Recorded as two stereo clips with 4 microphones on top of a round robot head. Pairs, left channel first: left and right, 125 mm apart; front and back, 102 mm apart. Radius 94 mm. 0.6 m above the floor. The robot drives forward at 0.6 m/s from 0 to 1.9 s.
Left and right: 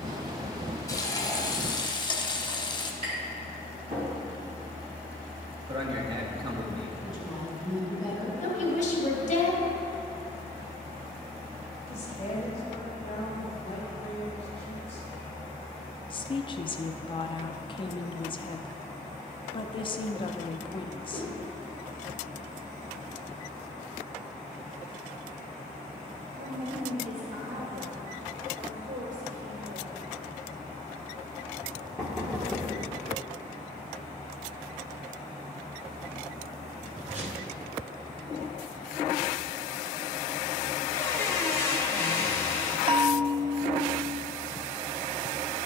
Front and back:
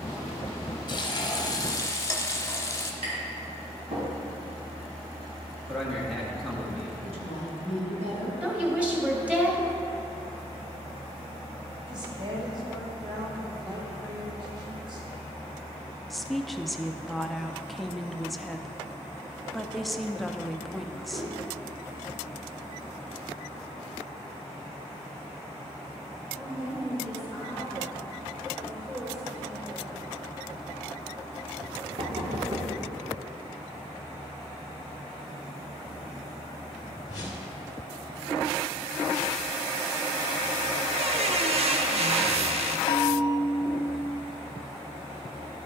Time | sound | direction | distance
0.9 | frying | 30° left | 1.6 m
3.0 | tapping | 145° right | 3 m
5.7 | a man speaking | 90° right | 1.5 m
7.0 | a woman speaking | 175° right | 3 m
8.4 | a woman speaking | 105° left | 2.5 m
11.9 | a woman speaking | 140° left | 2.5 m
16.1 | a woman speaking | 90° left | 0.7 m
21.1 | a whoosh | 165° left | 1.6 m
26.4 | a woman speaking | 100° right | 1.9 m
32.0 | knocking | straight behind | 1.5 m
37.1 | a whoosh | 60° right | 1.4 m
40.9 | a squeak | 165° left | 0.8 m
42.9 | a bell | 45° right | 0.6 m